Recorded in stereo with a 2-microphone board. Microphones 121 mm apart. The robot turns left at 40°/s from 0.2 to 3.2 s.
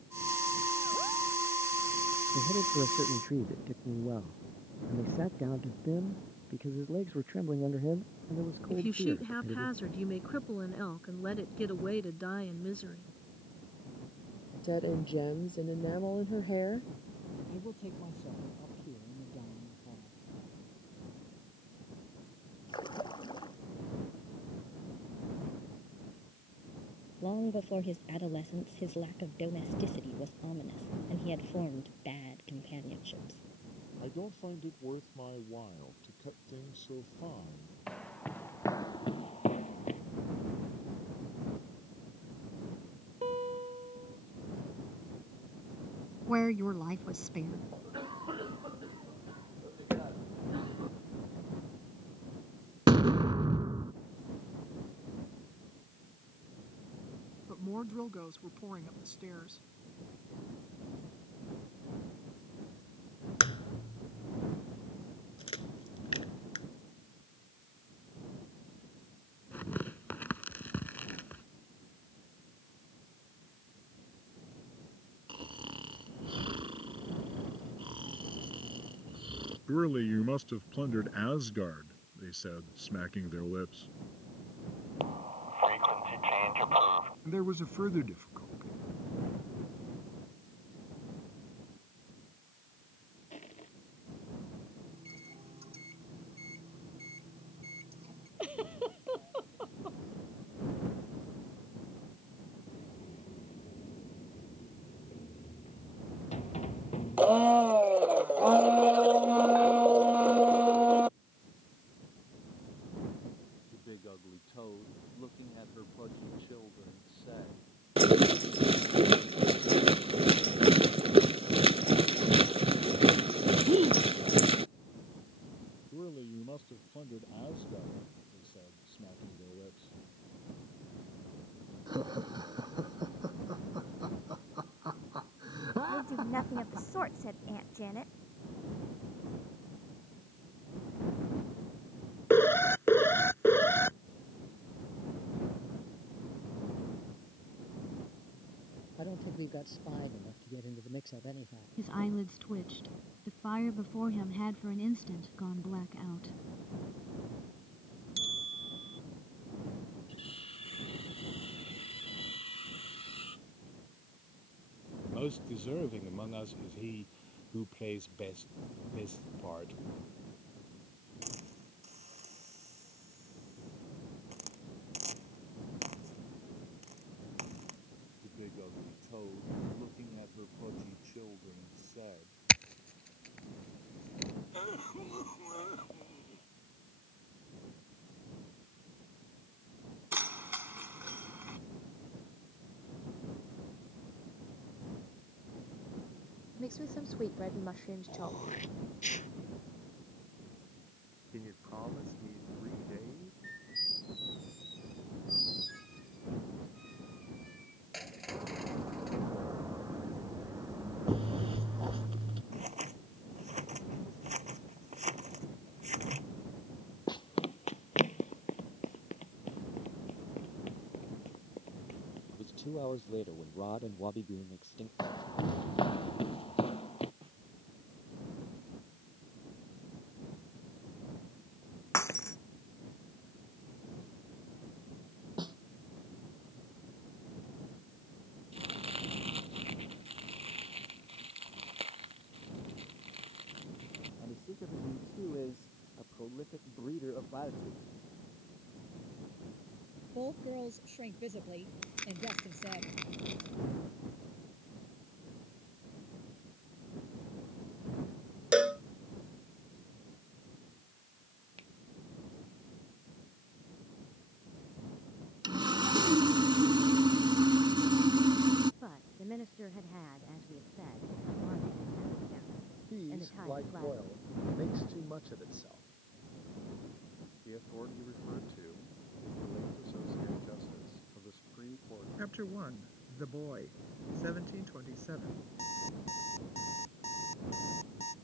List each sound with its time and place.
2.3 s a man speaking: 130° right; by 9.7 s 160° right
8.7 s a woman speaking: 10° left (ahead or behind)
14.6 s a woman speaking: 40° left (ahead or behind)
17.5 s a man speaking: 60° left (ahead or behind)
22.7 s a splash: 40° left (ahead or behind)
27.2 s a woman speaking: 65° left (ahead or behind)
34.0 s a man speaking: 75° left (ahead or behind)
37.9 s footsteps: 5° left (ahead or behind); by 40.0 s 75° left (ahead or behind)
43.2 s a guitar: 65° right (ahead or behind)
46.3 s a woman speaking: 5° right (ahead or behind)
47.7 s a cough: 40° right (ahead or behind)
49.9 s a thud: 15° right (ahead or behind)
52.9 s an explosion: 40° right (ahead or behind)
57.5 s a woman speaking: 10° right (ahead or behind)
63.4 s a crack: 50° left (ahead or behind)
69.5 s tearing paper: 15° left (ahead or behind)
75.3 s snoring: 45° right (ahead or behind)
79.7 s a man speaking: centre (ahead or behind)
85.0 s a man speaking: 70° right (ahead or behind)
87.2 s a man speaking: 20° right (ahead or behind)
93.3 s crushing: 85° left
94.9 s a microwave: 55° right (ahead or behind)
98.4 s a giggle: 10° right (ahead or behind)
102.7 s a sliding door: 70° left (ahead or behind)
107.2 s a blender: 15° right (ahead or behind)
113.7 s a man speaking: 40° left (ahead or behind)
118.0 s a rattle: 55° right (ahead or behind)
123.7 s a gasp: 70° right (ahead or behind)
125.9 s a man speaking: 45° left (ahead or behind)
131.9 s laughter: 40° right (ahead or behind)
135.9 s a woman speaking: 20° left (ahead or behind)
142.3 s an alarm: 20° left (ahead or behind)
149.0 s a man speaking: 35° left (ahead or behind)
151.8 s a woman speaking: 10° left (ahead or behind)
158.2 s a bell: 65° right (ahead or behind)
160.1 s cutlery clinking: 55° left (ahead or behind)
165.0 s a man speaking: 10° left (ahead or behind)
171.2 s a hiss: 65° right (ahead or behind)
178.2 s a man speaking: 75° right (ahead or behind)
182.5 s scissors: 10° left (ahead or behind)
184.5 s a cough: 60° left (ahead or behind)
190.1 s keys jangling: 20° right (ahead or behind)
196.6 s a woman speaking: 10° left (ahead or behind)
198.1 s throat clearing: 90° left
201.3 s a man speaking: 20° right (ahead or behind)
203.4 s a squeak: centre (ahead or behind)
208.3 s a door slam: 25° right (ahead or behind)
211.1 s a zipper: 50° right (ahead or behind)
212.5 s scissors: 70° right (ahead or behind)
217.1 s running footsteps: 35° left (ahead or behind); by 222.2 s 80° left
222.3 s a man speaking: 60° left (ahead or behind)
225.0 s footsteps: 35° left (ahead or behind); by 227.1 s 55° left (ahead or behind)
227.2 s a snare drum: 50° right (ahead or behind)
231.9 s breaking glass: 25° left (ahead or behind)
235.4 s a snare drum: 40° right (ahead or behind)
238.5 s chopping: 55° right (ahead or behind)
244.2 s a man speaking: 20° left (ahead or behind)
250.2 s a woman speaking: 60° right (ahead or behind)
251.8 s a crack: 10° left (ahead or behind)
258.5 s a cowbell: 10° right (ahead or behind)
261.6 s a finger snap: 55° right (ahead or behind)
265.4 s sawing: 40° right (ahead or behind)
268.8 s a woman speaking: 5° right (ahead or behind)
272.9 s a man speaking: 10° right (ahead or behind)
277.4 s a man speaking: 35° left (ahead or behind)
282.2 s a woman speaking: 20° right (ahead or behind)
285.6 s an alarm clock: 65° left (ahead or behind)